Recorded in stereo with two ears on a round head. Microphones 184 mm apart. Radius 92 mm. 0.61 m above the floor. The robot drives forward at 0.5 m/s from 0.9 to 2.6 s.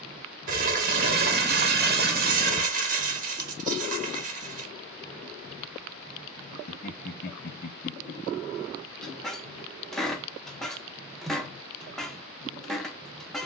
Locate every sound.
0.5 s crumpling: 45° right (ahead or behind), 0.8 m; by 4.7 s 40° right (ahead or behind), 0.9 m
6.7 s laughter: 45° left (ahead or behind), 0.8 m
9.0 s a squeak: centre (ahead or behind), 0.5 m